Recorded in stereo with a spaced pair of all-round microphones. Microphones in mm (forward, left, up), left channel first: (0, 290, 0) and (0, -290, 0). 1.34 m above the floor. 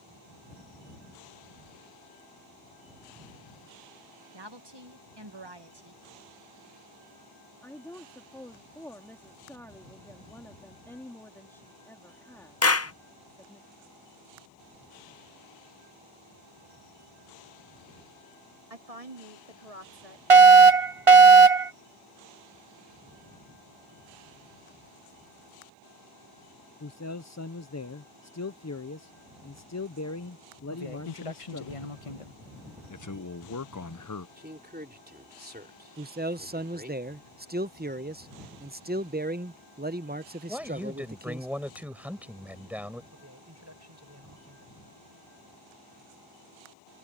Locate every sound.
4.3 s a woman speaking: 45° right (ahead or behind)
7.6 s a woman speaking: 5° left (ahead or behind)
12.6 s a clap: 25° left (ahead or behind)
18.7 s a woman speaking: 80° right
20.3 s a fire alarm: 60° right (ahead or behind)
26.8 s a man speaking: 30° left (ahead or behind)
30.7 s a man speaking: 65° left (ahead or behind)
32.9 s a man speaking: 30° left (ahead or behind)
34.4 s a man speaking: 15° right (ahead or behind)
36.0 s a man speaking: 15° right (ahead or behind)
40.5 s a man speaking: 5° right (ahead or behind)
43.1 s a man speaking: 30° right (ahead or behind)